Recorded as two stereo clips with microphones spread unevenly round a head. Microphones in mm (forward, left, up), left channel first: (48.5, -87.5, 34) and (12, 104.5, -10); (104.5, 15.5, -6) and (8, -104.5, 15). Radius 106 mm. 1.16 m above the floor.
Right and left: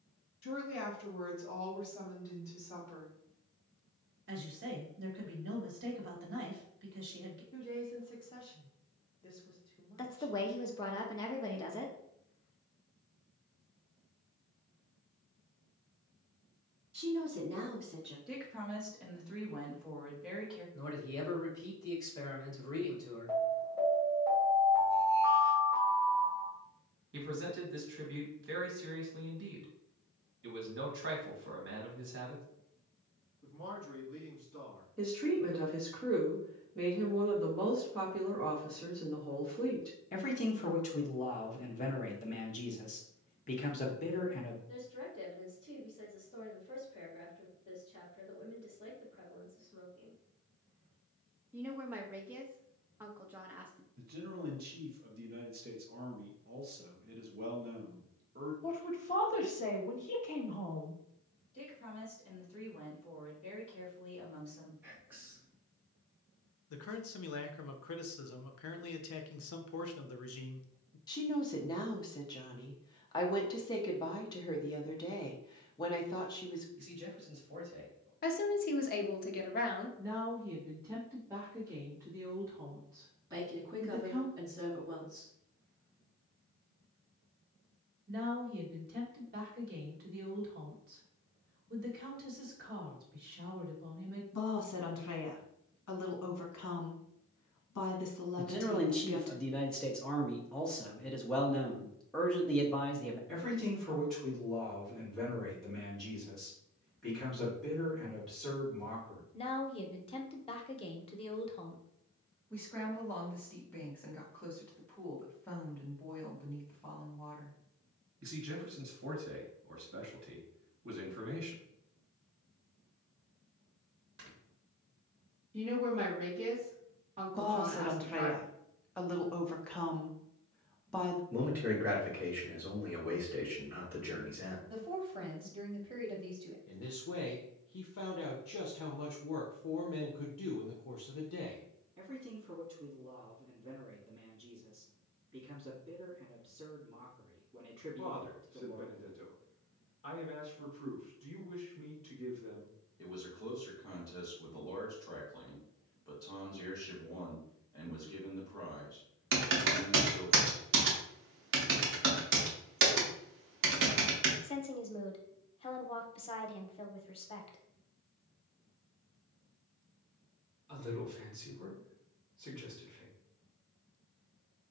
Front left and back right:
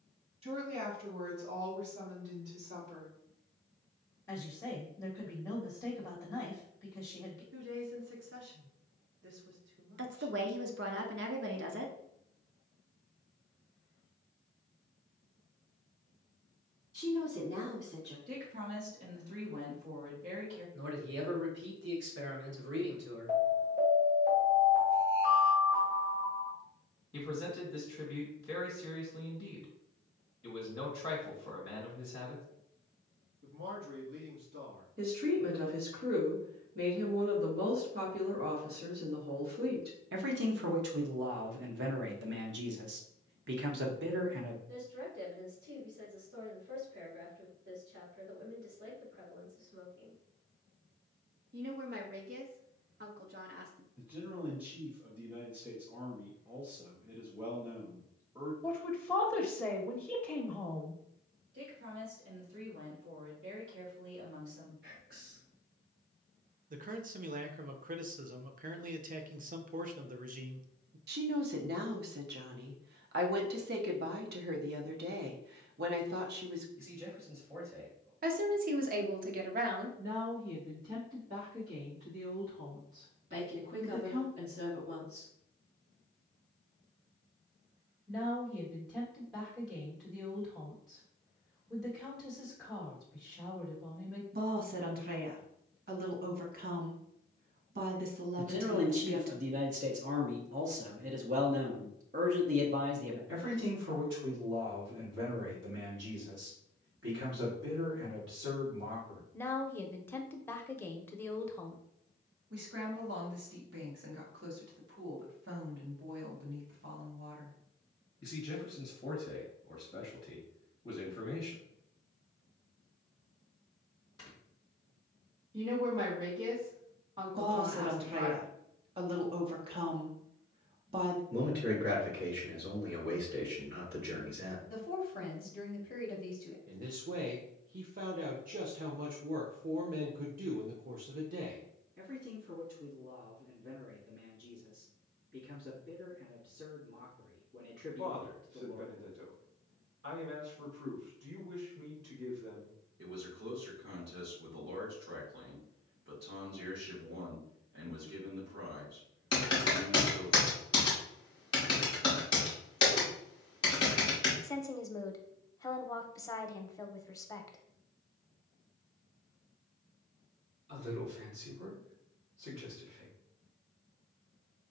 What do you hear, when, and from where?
0.4 s a woman speaking: 85° right, 0.9 m; by 3.1 s 165° right, 2.5 m
4.3 s a woman speaking: 125° left, 1.4 m
7.5 s a woman speaking: 150° right, 0.8 m
10.0 s a woman speaking: 150° right, 0.5 m
16.9 s a woman speaking: 160° left, 1.6 m
18.3 s a woman speaking: straight behind, 0.9 m
20.7 s a man speaking: 155° right, 1.0 m
23.3 s an alarm: straight behind, 1.9 m
27.1 s a man speaking: 115° left, 1.4 m
33.4 s a man speaking: 125° right, 1.7 m
35.0 s a woman speaking: 170° right, 1.3 m
40.1 s a man speaking: 140° right, 0.7 m
44.7 s a woman speaking: 145° right, 1.9 m
51.5 s a woman speaking: 175° right, 0.5 m
54.0 s a man speaking: 150° left, 0.8 m
58.6 s a woman speaking: 25° right, 0.6 m
61.5 s a woman speaking: 145° right, 1.8 m
64.8 s whispering: straight behind, 1.1 m
66.7 s a man speaking: 95° right, 0.5 m
71.1 s a woman speaking: 155° right, 0.6 m
76.8 s a man speaking: 150° left, 1.5 m
78.2 s a woman speaking: 125° right, 0.6 m
80.0 s a woman speaking: 175° left, 1.1 m
83.3 s a woman speaking: 175° left, 1.9 m
88.1 s a woman speaking: 140° left, 1.3 m
94.3 s a woman speaking: 105° right, 1.0 m
98.4 s a man speaking: 175° right, 0.6 m
103.3 s a man speaking: 170° right, 1.9 m
109.3 s a woman speaking: 15° right, 0.7 m
112.5 s a woman speaking: 165° right, 1.0 m
118.2 s a man speaking: 120° left, 1.4 m
124.2 s snoring: 120° left, 1.2 m
125.5 s a woman speaking: 160° left, 1.5 m
127.3 s a woman speaking: straight behind, 0.6 m
131.3 s a man speaking: straight behind, 1.5 m
134.7 s a woman speaking: 45° left, 0.8 m
136.7 s a man speaking: 100° right, 0.6 m
142.0 s a man speaking: straight behind, 2.0 m
148.0 s a man speaking: 145° right, 1.4 m
153.0 s a man speaking: 155° right, 1.3 m
159.3 s typing on a keyboard: 115° left, 0.7 m
164.4 s a woman speaking: 10° right, 0.7 m
170.7 s a man speaking: 170° right, 1.9 m